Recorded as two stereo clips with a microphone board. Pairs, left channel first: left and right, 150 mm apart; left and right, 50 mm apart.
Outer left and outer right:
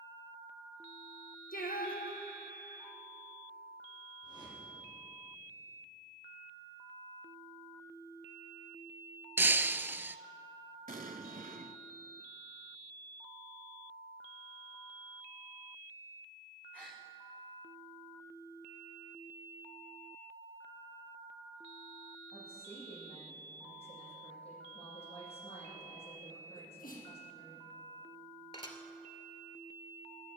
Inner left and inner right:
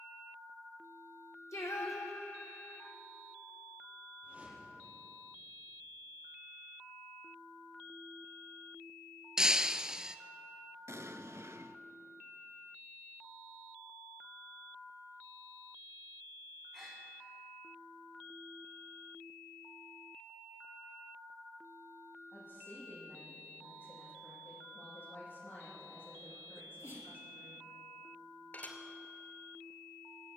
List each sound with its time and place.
1.5 s singing: 70° left (ahead or behind), 2 m
4.2 s a whoosh: 30° right (ahead or behind), 5.5 m
9.4 s breaking glass: 15° right (ahead or behind), 0.5 m
10.9 s an explosion: 65° right (ahead or behind), 0.7 m
16.7 s a gasp: 10° left (ahead or behind), 5 m
22.3 s a woman speaking: 45° left (ahead or behind), 7.5 m
26.6 s a sneeze: 70° left (ahead or behind), 5 m
28.5 s dishes clattering: 35° left (ahead or behind), 2 m